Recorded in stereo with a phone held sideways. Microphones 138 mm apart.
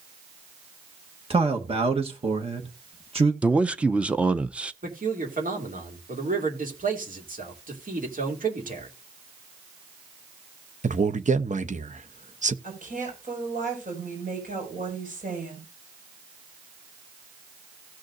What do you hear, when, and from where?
1.3 s a man speaking: 45° right (ahead or behind), 1.1 m
3.4 s a man speaking: 10° right (ahead or behind), 0.5 m
4.8 s a man speaking: 80° right, 3 m
10.8 s a man speaking: 60° right (ahead or behind), 0.7 m
12.6 s a woman speaking: 75° right (ahead or behind), 5.5 m